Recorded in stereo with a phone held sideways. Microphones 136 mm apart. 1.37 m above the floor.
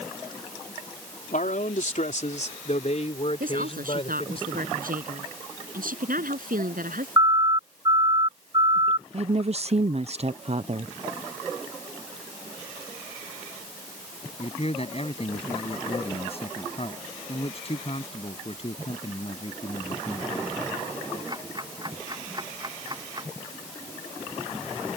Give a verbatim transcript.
Our own distresses, though they were occasioned by the... This also she thought was the work of Jacob, and she could not help feeling that a husband... I had never seen my stepfather. It appeared that everything was rightly ordered in a separate part, from which two constables were to accompany Marguerite to the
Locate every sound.
1.3 s a man speaking: 70° left (ahead or behind); by 4.4 s 45° left (ahead or behind)
3.4 s a woman speaking: 85° right
7.2 s a siren: 30° right (ahead or behind); by 9.0 s 35° right (ahead or behind)
9.1 s a woman speaking: 45° right (ahead or behind)
14.4 s a man speaking: 45° left (ahead or behind)
21.3 s ticking: 30° right (ahead or behind)